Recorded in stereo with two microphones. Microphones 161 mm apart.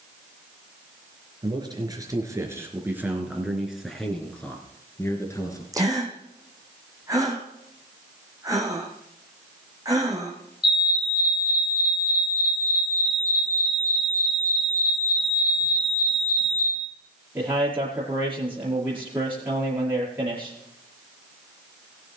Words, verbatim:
The most interesting fish will be found underneath the hanging cloth near the telephone. It hides our preparations and will be dispersed only when they are finished.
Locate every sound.
1.4 s a man speaking: 30° right (ahead or behind), 4 m; by 5.6 s 20° left (ahead or behind), 4 m
5.7 s a gasp: 20° right (ahead or behind), 3 m
10.6 s a fire alarm: 30° left (ahead or behind), 6.5 m
17.4 s a man speaking: 15° right (ahead or behind), 5.5 m